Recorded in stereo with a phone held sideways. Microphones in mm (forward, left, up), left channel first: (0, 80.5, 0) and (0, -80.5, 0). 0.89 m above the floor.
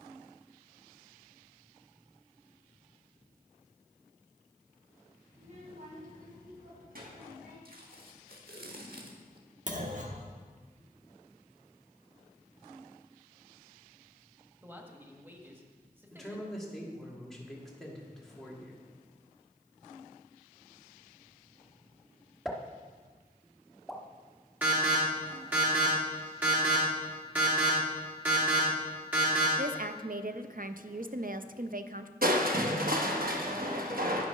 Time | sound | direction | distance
5.3 | a child speaking | 50° right (ahead or behind) | 4 m
7.7 | tape being pulled | 75° right (ahead or behind) | 1.2 m
9.7 | a clunk | 55° right (ahead or behind) | 1.0 m
14.6 | a man speaking | 15° right (ahead or behind) | 1.3 m
16.1 | a man speaking | centre (ahead or behind) | 2 m
22.4 | a pop | centre (ahead or behind) | 1.0 m
24.6 | an alarm | 10° right (ahead or behind) | 3 m
29.6 | a woman speaking | 60° right (ahead or behind) | 0.6 m
32.2 | crushing | 70° right (ahead or behind) | 1.0 m